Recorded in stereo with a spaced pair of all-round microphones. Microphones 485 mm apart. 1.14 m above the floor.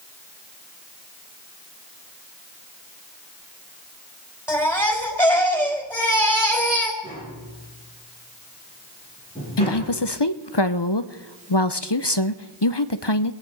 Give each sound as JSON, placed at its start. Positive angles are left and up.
{"t": 4.5, "sound": "a baby crying", "side_deg": 5, "distance_m": 3.0}
{"t": 7.0, "sound": "tapping", "side_deg": 15, "distance_m": 8.5}
{"t": 9.6, "sound": "a woman speaking", "side_deg": 60, "distance_m": 0.8}